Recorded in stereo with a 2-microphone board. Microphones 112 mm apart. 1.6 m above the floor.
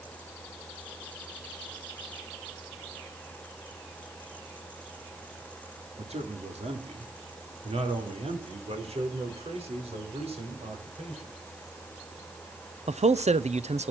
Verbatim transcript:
It certainly was empty. Not only empty, but it showed no traces of recent occupation. A full set of the utensil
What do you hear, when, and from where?
6.0 s a man speaking: 75° right (ahead or behind), 3 m; by 11.4 s 65° right (ahead or behind), 6 m
12.9 s a man speaking: 80° right, 0.8 m